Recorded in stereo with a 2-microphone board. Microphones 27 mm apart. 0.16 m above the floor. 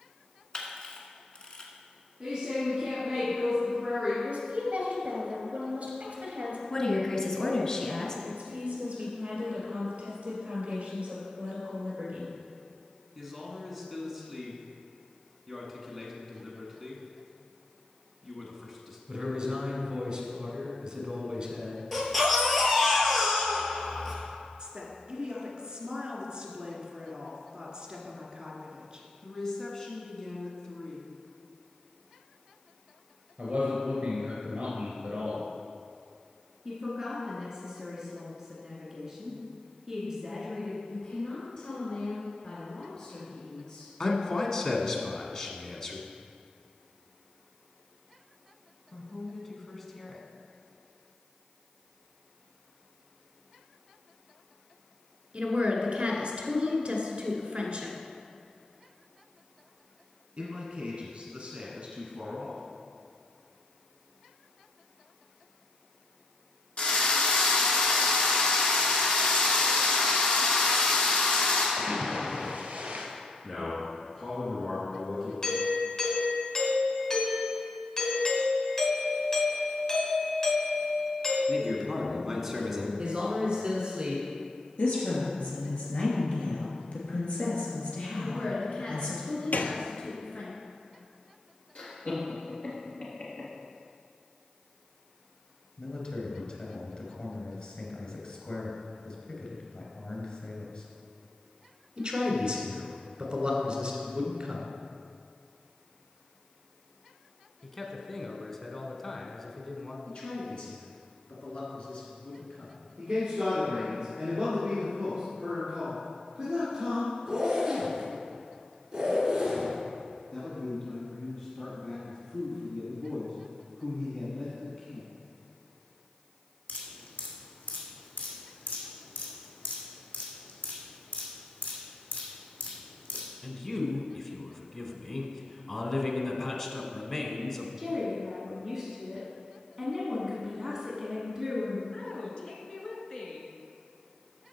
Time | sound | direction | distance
0.5 | a camera shutter | 35° left (ahead or behind) | 1.4 m
2.2 | a woman speaking | 25° right (ahead or behind) | 2.5 m
4.2 | a woman speaking | 55° right (ahead or behind) | 2.5 m
6.7 | a woman speaking | 30° left (ahead or behind) | 1.6 m
8.2 | a woman speaking | 50° right (ahead or behind) | 2.5 m
13.2 | a man speaking | centre (ahead or behind) | 1.9 m
19.1 | a man speaking | 30° right (ahead or behind) | 1.8 m
21.9 | a baby crying | 5° left (ahead or behind) | 1.8 m
24.6 | a woman speaking | 30° right (ahead or behind) | 1.8 m
29.2 | a woman speaking | 25° left (ahead or behind) | 1.9 m
33.4 | a man speaking | 50° right (ahead or behind) | 1.8 m
36.6 | a woman speaking | 15° right (ahead or behind) | 2.5 m
40.9 | a woman speaking | 45° left (ahead or behind) | 2.5 m
44.0 | a man speaking | 30° left (ahead or behind) | 1.2 m
48.9 | a woman speaking | 15° left (ahead or behind) | 1.3 m
55.3 | a woman speaking | 40° right (ahead or behind) | 1.6 m
60.4 | a man speaking | 45° right (ahead or behind) | 1.8 m
66.8 | a drill | 55° left (ahead or behind) | 2 m
71.8 | a splash | 60° right (ahead or behind) | 1.9 m
73.4 | a man speaking | 10° left (ahead or behind) | 2.5 m
75.4 | a doorbell | 25° left (ahead or behind) | 2 m
81.5 | a man speaking | 10° right (ahead or behind) | 1.6 m
83.0 | a man speaking | 35° right (ahead or behind) | 1.3 m
84.8 | a woman speaking | 55° left (ahead or behind) | 2.5 m
88.1 | a woman speaking | 55° left (ahead or behind) | 2.5 m
89.5 | a gunshot | 80° left | 0.7 m
91.8 | laughter | 55° left (ahead or behind) | 3 m
95.8 | a man speaking | 45° left (ahead or behind) | 2.5 m
102.0 | a man speaking | 35° right (ahead or behind) | 1.8 m
107.6 | a man speaking | 15° left (ahead or behind) | 1.1 m
110.1 | a man speaking | 45° left (ahead or behind) | 2 m
113.0 | a man speaking | 35° right (ahead or behind) | 2.5 m
117.3 | a zipper | 25° right (ahead or behind) | 2 m
120.3 | a man speaking | 20° left (ahead or behind) | 1.6 m
126.7 | dripping | 70° left (ahead or behind) | 2.0 m
133.4 | a man speaking | 20° left (ahead or behind) | 1.3 m
137.8 | a woman speaking | 10° right (ahead or behind) | 1.5 m
141.9 | a woman speaking | 35° left (ahead or behind) | 1.7 m